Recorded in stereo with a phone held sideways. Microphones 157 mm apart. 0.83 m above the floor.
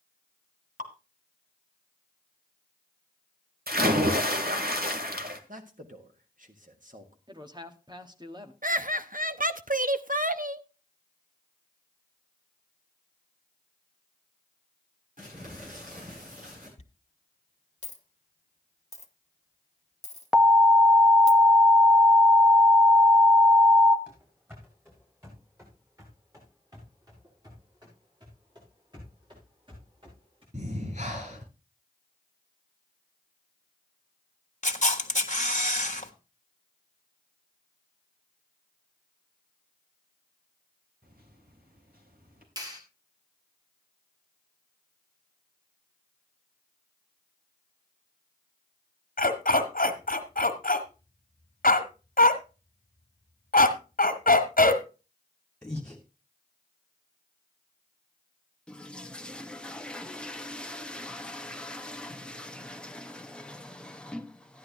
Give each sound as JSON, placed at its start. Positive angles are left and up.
{"t": 0.8, "sound": "dripping", "side_deg": -60, "distance_m": 2.0}
{"t": 3.7, "sound": "a splash", "side_deg": -80, "distance_m": 1.7}
{"t": 5.5, "sound": "a man speaking", "side_deg": -60, "distance_m": 1.9}
{"t": 7.3, "sound": "a man speaking", "side_deg": -30, "distance_m": 1.5}
{"t": 8.6, "sound": "laughter", "side_deg": -65, "distance_m": 0.9}
{"t": 15.2, "sound": "crumpling", "side_deg": -60, "distance_m": 9.0}
{"t": 16.8, "sound": "a dropped coin", "side_deg": 50, "distance_m": 1.0}
{"t": 20.3, "sound": "an alarm", "side_deg": -5, "distance_m": 1.0}
{"t": 24.1, "sound": "running footsteps", "side_deg": -10, "distance_m": 5.0}
{"t": 30.5, "sound": "breathing", "side_deg": -55, "distance_m": 4.5}
{"t": 34.6, "sound": "a camera shutter", "side_deg": 55, "distance_m": 1.3}
{"t": 41.0, "sound": "a microwave", "side_deg": -80, "distance_m": 3.5}
{"t": 42.6, "sound": "a clap", "side_deg": -25, "distance_m": 4.0}
{"t": 49.2, "sound": "a dog barking", "side_deg": 70, "distance_m": 1.5}
{"t": 55.6, "sound": "breathing", "side_deg": 5, "distance_m": 3.0}
{"t": 58.7, "sound": "a toilet flushing", "side_deg": 5, "distance_m": 0.9}